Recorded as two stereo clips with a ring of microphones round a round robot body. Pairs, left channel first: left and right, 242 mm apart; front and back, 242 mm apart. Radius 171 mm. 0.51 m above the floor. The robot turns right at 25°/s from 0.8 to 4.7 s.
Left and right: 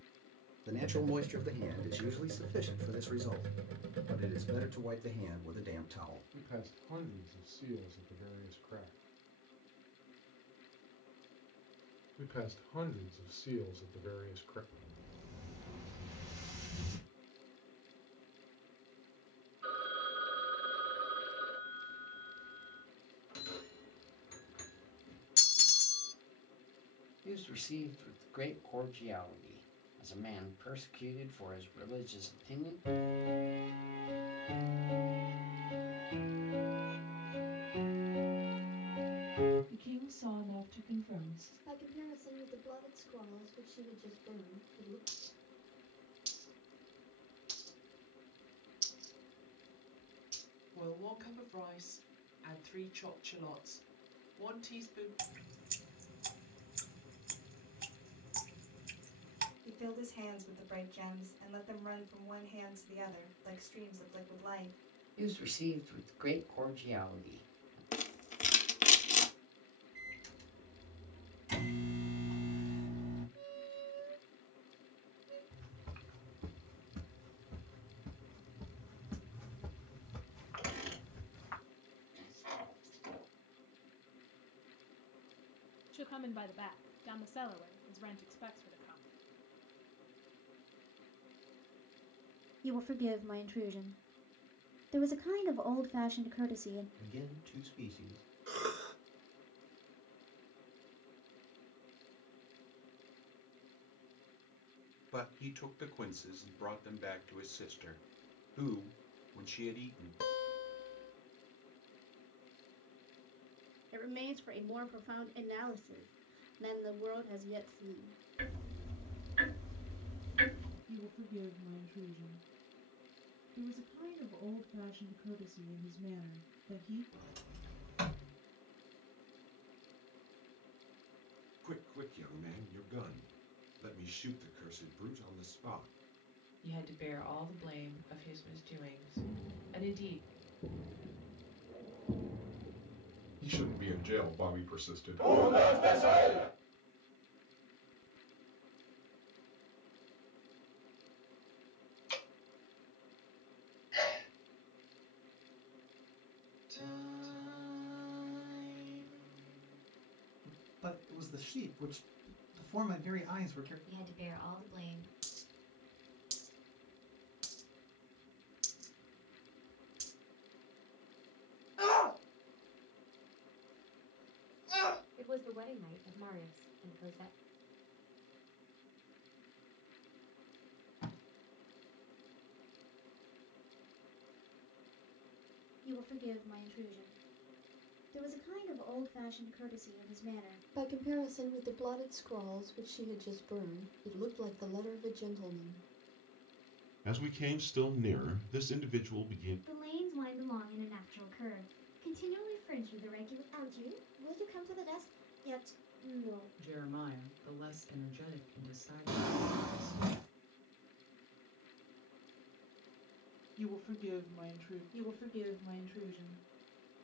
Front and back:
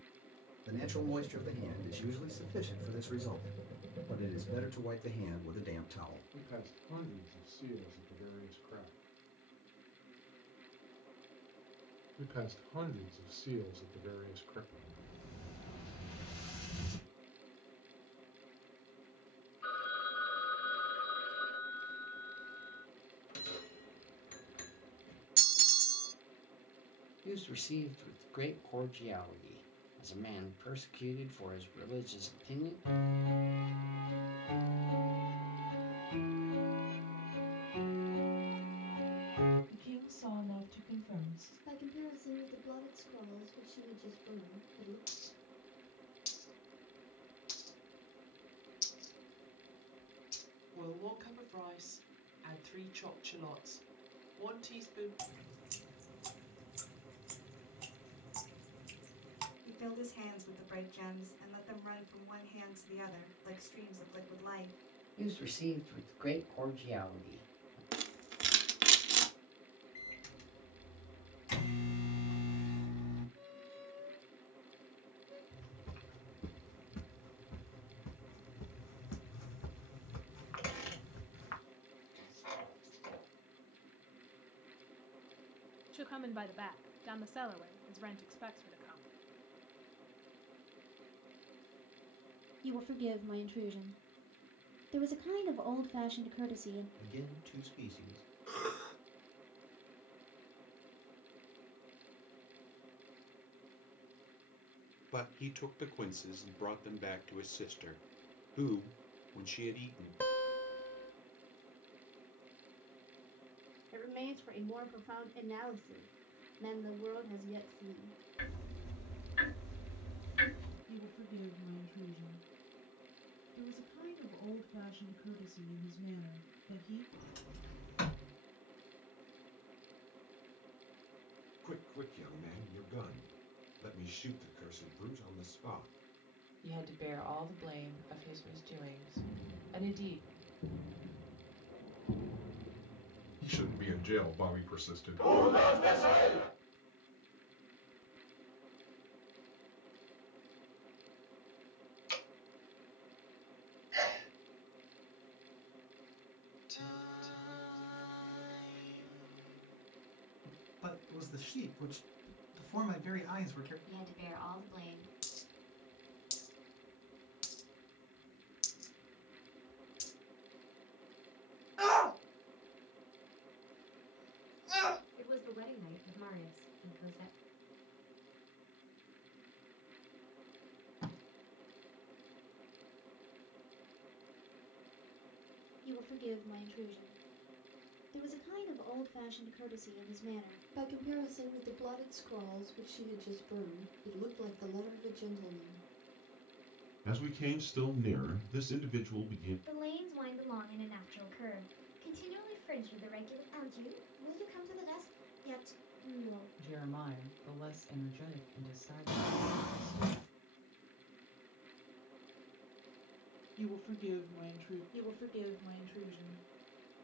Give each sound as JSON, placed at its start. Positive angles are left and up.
{"t": 0.7, "sound": "a man speaking", "azimuth_deg": -145, "distance_m": 1.1}
{"t": 6.3, "sound": "a man speaking", "azimuth_deg": -60, "distance_m": 2.0}
{"t": 12.2, "sound": "a man speaking", "azimuth_deg": 135, "distance_m": 1.2}
{"t": 14.7, "sound": "an explosion", "azimuth_deg": -15, "distance_m": 2.5}
{"t": 19.6, "sound": "a phone ringing", "azimuth_deg": -35, "distance_m": 2.0}
{"t": 23.3, "sound": "a bell", "azimuth_deg": 60, "distance_m": 1.5}
{"t": 25.4, "sound": "a bell", "azimuth_deg": 135, "distance_m": 0.5}
{"t": 27.2, "sound": "a man speaking", "azimuth_deg": 45, "distance_m": 1.1}
{"t": 32.9, "sound": "a piano", "azimuth_deg": -35, "distance_m": 3.5}
{"t": 39.7, "sound": "a woman speaking", "azimuth_deg": -50, "distance_m": 2.5}
{"t": 41.6, "sound": "a woman speaking", "azimuth_deg": 5, "distance_m": 2.0}
{"t": 45.1, "sound": "a dropped coin", "azimuth_deg": -40, "distance_m": 2.0}
{"t": 50.8, "sound": "a woman speaking", "azimuth_deg": 120, "distance_m": 1.7}
{"t": 55.2, "sound": "dripping", "azimuth_deg": -130, "distance_m": 1.1}
{"t": 59.6, "sound": "a woman speaking", "azimuth_deg": -45, "distance_m": 2.5}
{"t": 65.2, "sound": "a man speaking", "azimuth_deg": -90, "distance_m": 1.8}
{"t": 67.9, "sound": "a rattle", "azimuth_deg": 150, "distance_m": 0.6}
{"t": 70.0, "sound": "a microwave", "azimuth_deg": -30, "distance_m": 3.5}
{"t": 73.3, "sound": "a squeak", "azimuth_deg": -105, "distance_m": 1.4}
{"t": 75.5, "sound": "footsteps", "azimuth_deg": -70, "distance_m": 2.0}
{"t": 80.6, "sound": "a squeak", "azimuth_deg": -35, "distance_m": 3.0}
{"t": 85.9, "sound": "a woman speaking", "azimuth_deg": 100, "distance_m": 0.7}
{"t": 92.6, "sound": "a woman speaking", "azimuth_deg": -155, "distance_m": 0.7}
{"t": 97.0, "sound": "a man speaking", "azimuth_deg": 5, "distance_m": 2.5}
{"t": 98.5, "sound": "a cough", "azimuth_deg": -85, "distance_m": 1.4}
{"t": 105.1, "sound": "a man speaking", "azimuth_deg": 50, "distance_m": 1.1}
{"t": 110.2, "sound": "a guitar", "azimuth_deg": 85, "distance_m": 0.9}
{"t": 113.9, "sound": "a woman speaking", "azimuth_deg": -100, "distance_m": 0.9}
{"t": 118.4, "sound": "ticking", "azimuth_deg": -35, "distance_m": 3.0}
{"t": 120.9, "sound": "a woman speaking", "azimuth_deg": -20, "distance_m": 2.5}
{"t": 127.1, "sound": "a sliding door", "azimuth_deg": -30, "distance_m": 2.5}
{"t": 131.6, "sound": "a man speaking", "azimuth_deg": -60, "distance_m": 1.5}
{"t": 136.6, "sound": "a woman speaking", "azimuth_deg": 110, "distance_m": 1.6}
{"t": 139.2, "sound": "footsteps", "azimuth_deg": 30, "distance_m": 2.5}
{"t": 143.4, "sound": "a man speaking", "azimuth_deg": -30, "distance_m": 2.0}
{"t": 145.2, "sound": "a shout", "azimuth_deg": -30, "distance_m": 3.0}
{"t": 152.1, "sound": "dripping", "azimuth_deg": 40, "distance_m": 1.6}
{"t": 153.9, "sound": "a sneeze", "azimuth_deg": 130, "distance_m": 0.7}
{"t": 156.7, "sound": "singing", "azimuth_deg": -10, "distance_m": 0.7}
{"t": 160.4, "sound": "a man speaking", "azimuth_deg": -20, "distance_m": 3.0}
{"t": 163.9, "sound": "a woman speaking", "azimuth_deg": -35, "distance_m": 3.5}
{"t": 165.2, "sound": "a dropped coin", "azimuth_deg": -35, "distance_m": 0.7}
{"t": 171.8, "sound": "a shout", "azimuth_deg": 95, "distance_m": 1.0}
{"t": 175.2, "sound": "a woman speaking", "azimuth_deg": -20, "distance_m": 2.5}
{"t": 181.0, "sound": "tape being pulled", "azimuth_deg": 75, "distance_m": 1.4}
{"t": 185.8, "sound": "a woman speaking", "azimuth_deg": 50, "distance_m": 1.7}
{"t": 190.8, "sound": "a woman speaking", "azimuth_deg": -150, "distance_m": 1.1}
{"t": 197.1, "sound": "a man speaking", "azimuth_deg": -130, "distance_m": 1.3}
{"t": 199.7, "sound": "a woman speaking", "azimuth_deg": 40, "distance_m": 2.5}
{"t": 203.5, "sound": "a woman speaking", "azimuth_deg": -45, "distance_m": 1.9}
{"t": 206.6, "sound": "a woman speaking", "azimuth_deg": -90, "distance_m": 2.0}
{"t": 209.1, "sound": "a drawer", "azimuth_deg": -40, "distance_m": 0.6}
{"t": 213.6, "sound": "a woman speaking", "azimuth_deg": 30, "distance_m": 1.0}
{"t": 214.9, "sound": "a woman speaking", "azimuth_deg": 45, "distance_m": 2.0}